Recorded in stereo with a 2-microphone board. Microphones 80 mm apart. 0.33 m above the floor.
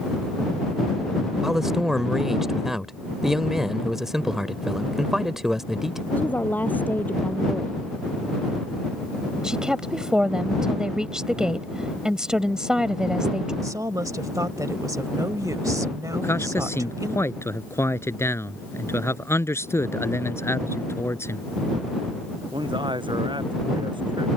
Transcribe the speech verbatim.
While the storm raged without, the young man, who was a simple-hearted fellow, confided to us the details. This was our last stage upon board. She kept before them till they reached the gate, and stood inside of it as they... Saul must have thought that it was of no use. Now Lukashka seemed to quite to have quieted down, and to have understood Olenin's attitude towards him. One's eyes are apt to lead us astray.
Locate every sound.
1.4 s a man speaking: 5° right (ahead or behind)
6.1 s a woman speaking: 20° left (ahead or behind)
9.4 s a woman speaking: 10° right (ahead or behind)
13.6 s a woman speaking: 45° right (ahead or behind)
16.1 s a man speaking: 35° left (ahead or behind)
22.5 s a man speaking: 80° right